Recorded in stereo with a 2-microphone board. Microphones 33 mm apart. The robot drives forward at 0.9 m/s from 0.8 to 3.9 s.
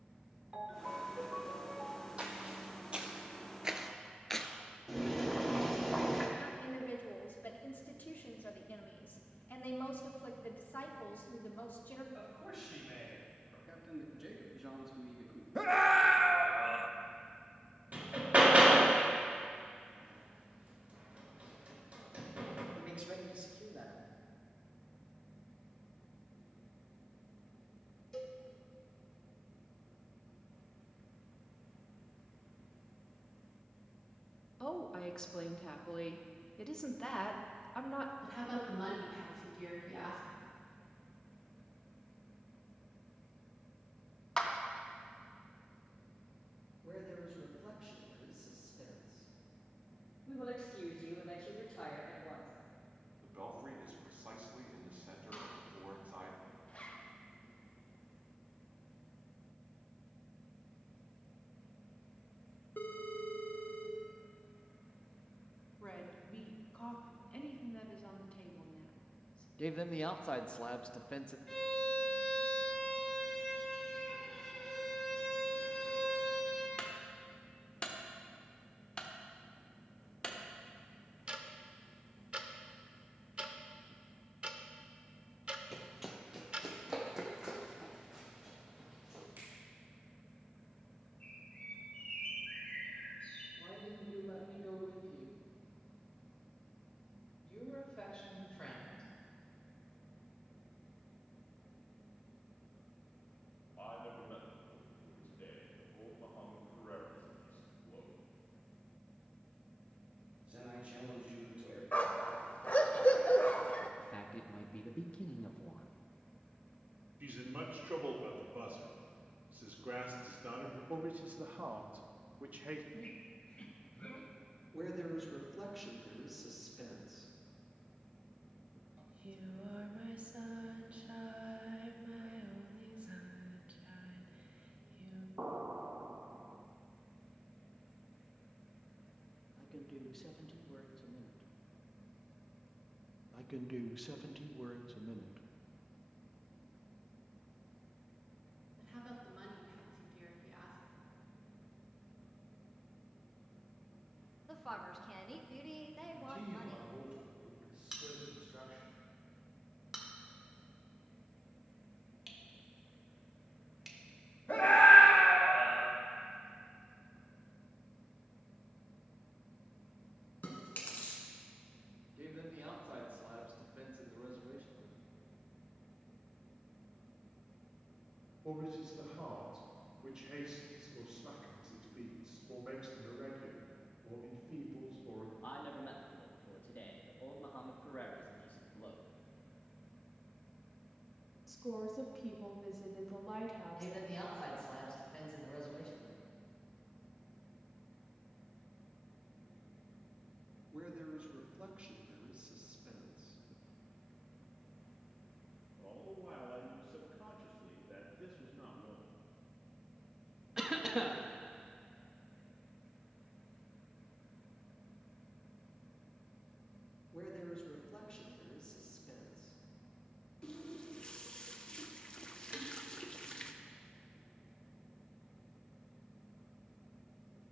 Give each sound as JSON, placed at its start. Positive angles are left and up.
{"t": 0.5, "sound": "a ringtone", "side_deg": -40, "distance_m": 1.6}
{"t": 2.2, "sound": "footsteps", "side_deg": -35, "distance_m": 1.7}
{"t": 4.9, "sound": "boiling", "side_deg": -5, "distance_m": 1.5}
{"t": 6.4, "sound": "a woman speaking", "side_deg": 65, "distance_m": 1.2}
{"t": 12.1, "sound": "a man speaking", "side_deg": -5, "distance_m": 4.5}
{"t": 13.7, "sound": "a man speaking", "side_deg": -10, "distance_m": 1.1}
{"t": 15.6, "sound": "a scream", "side_deg": -5, "distance_m": 0.7}
{"t": 17.9, "sound": "hammering", "side_deg": -45, "distance_m": 1.6}
{"t": 22.8, "sound": "a man speaking", "side_deg": -45, "distance_m": 1.8}
{"t": 28.1, "sound": "a cowbell", "side_deg": 15, "distance_m": 2.5}
{"t": 34.6, "sound": "a woman speaking", "side_deg": 20, "distance_m": 0.9}
{"t": 38.2, "sound": "a woman speaking", "side_deg": 0, "distance_m": 4.5}
{"t": 44.4, "sound": "a clap", "side_deg": 25, "distance_m": 1.2}
{"t": 46.8, "sound": "a man speaking", "side_deg": -25, "distance_m": 1.9}
{"t": 50.3, "sound": "a woman speaking", "side_deg": 35, "distance_m": 1.8}
{"t": 53.2, "sound": "a man speaking", "side_deg": -55, "distance_m": 1.8}
{"t": 55.3, "sound": "a snare drum", "side_deg": 50, "distance_m": 3.5}
{"t": 56.7, "sound": "a zipper", "side_deg": 40, "distance_m": 0.9}
{"t": 62.8, "sound": "a phone ringing", "side_deg": 55, "distance_m": 0.6}
{"t": 65.8, "sound": "a woman speaking", "side_deg": 35, "distance_m": 1.2}
{"t": 69.6, "sound": "a man speaking", "side_deg": 35, "distance_m": 0.5}
{"t": 71.5, "sound": "a violin", "side_deg": 10, "distance_m": 1.8}
{"t": 76.8, "sound": "a clunk", "side_deg": 30, "distance_m": 1.1}
{"t": 81.3, "sound": "ticking", "side_deg": -35, "distance_m": 0.7}
{"t": 85.7, "sound": "running footsteps", "side_deg": -5, "distance_m": 1.0}
{"t": 89.4, "sound": "a finger snap", "side_deg": -75, "distance_m": 4.5}
{"t": 91.2, "sound": "a bird", "side_deg": 40, "distance_m": 3.5}
{"t": 93.6, "sound": "a woman speaking", "side_deg": 35, "distance_m": 3.0}
{"t": 97.5, "sound": "a woman speaking", "side_deg": 30, "distance_m": 3.0}
{"t": 103.8, "sound": "a man speaking", "side_deg": 70, "distance_m": 2.5}
{"t": 110.5, "sound": "a man speaking", "side_deg": -40, "distance_m": 4.5}
{"t": 111.9, "sound": "a dog barking", "side_deg": 50, "distance_m": 0.7}
{"t": 114.0, "sound": "a man speaking", "side_deg": 40, "distance_m": 0.7}
{"t": 117.2, "sound": "a man speaking", "side_deg": -65, "distance_m": 1.6}
{"t": 120.9, "sound": "a man speaking", "side_deg": -55, "distance_m": 0.9}
{"t": 122.9, "sound": "a squeak", "side_deg": 40, "distance_m": 1.4}
{"t": 124.7, "sound": "a man speaking", "side_deg": 0, "distance_m": 2.0}
{"t": 129.0, "sound": "singing", "side_deg": -40, "distance_m": 0.8}
{"t": 135.4, "sound": "an explosion", "side_deg": -85, "distance_m": 0.7}
{"t": 139.6, "sound": "a man speaking", "side_deg": 10, "distance_m": 0.9}
{"t": 143.3, "sound": "a man speaking", "side_deg": 0, "distance_m": 0.6}
{"t": 148.8, "sound": "a woman speaking", "side_deg": -25, "distance_m": 3.0}
{"t": 154.5, "sound": "a woman speaking", "side_deg": 10, "distance_m": 0.9}
{"t": 156.1, "sound": "a man speaking", "side_deg": -35, "distance_m": 4.0}
{"t": 157.9, "sound": "a bell", "side_deg": -15, "distance_m": 1.6}
{"t": 164.5, "sound": "a scream", "side_deg": 55, "distance_m": 4.5}
{"t": 170.4, "sound": "chewing", "side_deg": 65, "distance_m": 2.0}
{"t": 172.2, "sound": "a man speaking", "side_deg": -65, "distance_m": 2.0}
{"t": 178.4, "sound": "a man speaking", "side_deg": -20, "distance_m": 3.0}
{"t": 185.4, "sound": "a man speaking", "side_deg": 55, "distance_m": 1.2}
{"t": 191.5, "sound": "a woman speaking", "side_deg": -5, "distance_m": 1.1}
{"t": 193.8, "sound": "a man speaking", "side_deg": 25, "distance_m": 3.5}
{"t": 200.7, "sound": "a man speaking", "side_deg": -35, "distance_m": 1.3}
{"t": 205.8, "sound": "a man speaking", "side_deg": -10, "distance_m": 1.2}
{"t": 210.6, "sound": "a cough", "side_deg": -15, "distance_m": 0.9}
{"t": 217.1, "sound": "a man speaking", "side_deg": 30, "distance_m": 2.5}
{"t": 220.4, "sound": "a running tap", "side_deg": 30, "distance_m": 0.6}
{"t": 222.5, "sound": "dishes clattering", "side_deg": -50, "distance_m": 1.6}